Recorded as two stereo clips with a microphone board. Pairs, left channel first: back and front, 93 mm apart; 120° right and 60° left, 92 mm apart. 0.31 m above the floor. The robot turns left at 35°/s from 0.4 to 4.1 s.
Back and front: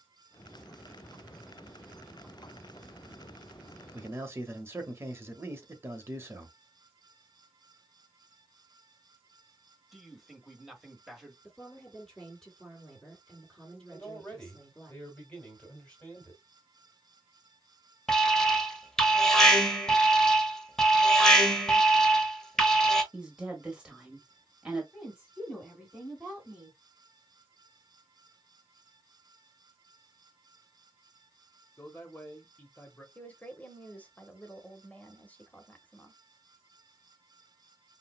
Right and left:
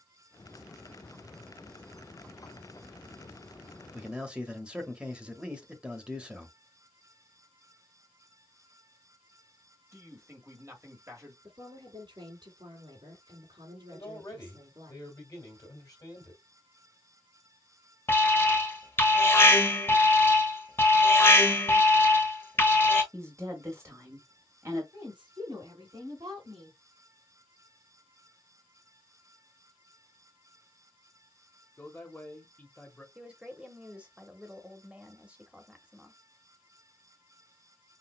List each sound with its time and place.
3.9 s a man speaking: straight ahead, 1.0 m; by 6.5 s 5° right, 1.0 m
9.9 s a man speaking: 85° left, 1.4 m
11.4 s a woman speaking: 100° left, 4 m
13.9 s a man speaking: 110° right, 2 m
18.1 s an alarm: 105° right, 1.1 m
23.1 s a woman speaking: 70° left, 1.1 m
24.9 s a woman speaking: 75° left, 2.5 m
31.8 s a man speaking: 155° right, 1.0 m
33.1 s a woman speaking: 125° left, 1.0 m